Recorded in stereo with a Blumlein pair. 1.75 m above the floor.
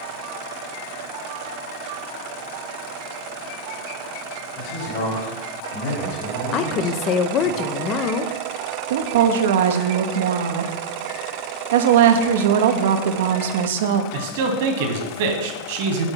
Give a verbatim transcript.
I couldn't say a word to him now. Don't close your eyes and look more on it. As a last resort, I'll drop the bombs myself. I still think it is a fish. She's a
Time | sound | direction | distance
4.6 | a man speaking | 55° left | 4 m
6.5 | a woman speaking | 35° left | 0.7 m
8.9 | a woman speaking | 60° right | 0.7 m
14.1 | a man speaking | 50° right | 1.3 m